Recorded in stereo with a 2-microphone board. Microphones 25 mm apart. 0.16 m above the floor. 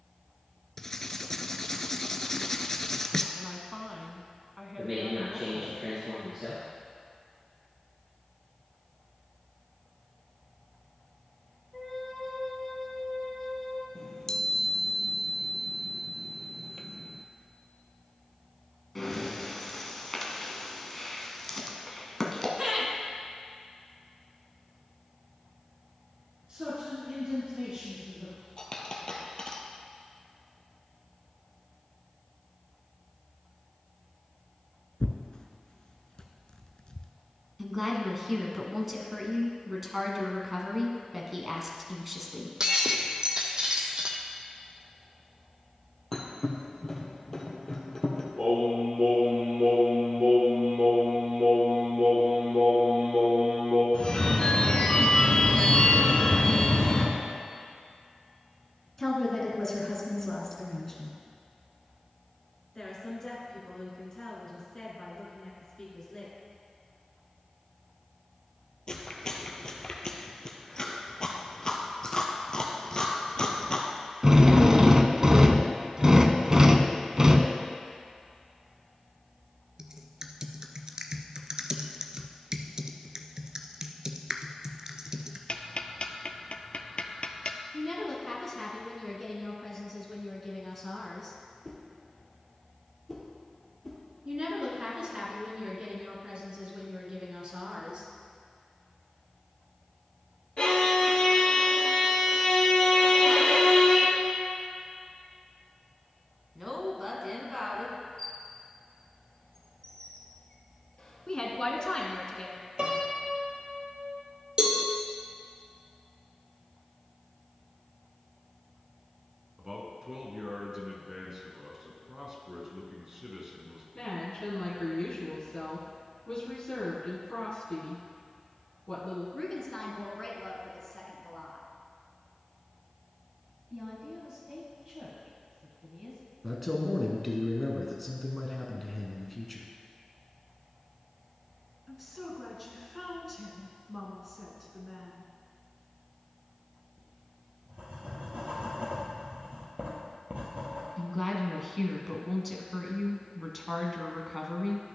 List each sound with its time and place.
0.8 s writing: 20° left (ahead or behind), 0.5 m
3.4 s a woman speaking: 15° right (ahead or behind), 1.0 m
4.8 s a man speaking: 20° right (ahead or behind), 3 m
11.7 s a flute: 5° right (ahead or behind), 1.6 m
13.9 s a chime: 25° left (ahead or behind), 0.6 m
18.9 s breathing: 10° left (ahead or behind), 1.1 m
22.6 s laughter: 30° right (ahead or behind), 1.7 m
26.5 s a man speaking: 50° right (ahead or behind), 1.7 m
28.6 s a dropped coin: 35° left (ahead or behind), 1.3 m
35.0 s tearing paper: 40° left (ahead or behind), 0.7 m
37.6 s a woman speaking: 10° right (ahead or behind), 1.2 m
42.6 s breaking glass: 40° right (ahead or behind), 1.0 m
46.1 s a thud: 20° left (ahead or behind), 1.7 m
48.4 s singing: 50° right (ahead or behind), 3 m
53.9 s a phone ringing: 40° left (ahead or behind), 1.1 m
59.0 s a woman speaking: 15° left (ahead or behind), 1.7 m
62.8 s a woman speaking: 25° left (ahead or behind), 2 m
68.9 s chewing: 35° left (ahead or behind), 1.1 m
74.2 s a drill: 30° right (ahead or behind), 0.5 m
79.8 s typing on a keyboard: 30° right (ahead or behind), 0.6 m
85.5 s ticking: 50° left (ahead or behind), 0.6 m
87.7 s a woman speaking: 5° left (ahead or behind), 1.3 m
91.7 s a whoosh: 5° right (ahead or behind), 3 m
94.2 s a woman speaking: 45° right (ahead or behind), 2 m
100.6 s a violin: 45° left (ahead or behind), 2.5 m
106.5 s a woman speaking: 15° right (ahead or behind), 1.4 m
108.2 s a squeak: 45° left (ahead or behind), 1.8 m
111.3 s a woman speaking: 30° left (ahead or behind), 1.3 m
112.8 s a piano: 50° right (ahead or behind), 1.3 m
114.6 s a cowbell: 40° right (ahead or behind), 1.6 m
119.6 s a man speaking: 25° right (ahead or behind), 1.4 m
124.0 s a woman speaking: 35° left (ahead or behind), 1.9 m
129.3 s a woman speaking: 20° left (ahead or behind), 1.4 m
133.7 s a woman speaking: 30° right (ahead or behind), 3 m
136.4 s a man speaking: 5° left (ahead or behind), 1.3 m
141.9 s a woman speaking: 5° right (ahead or behind), 1.5 m
147.0 s writing: 70° right (ahead or behind), 1.9 m
151.0 s a woman speaking: centre (ahead or behind), 1.0 m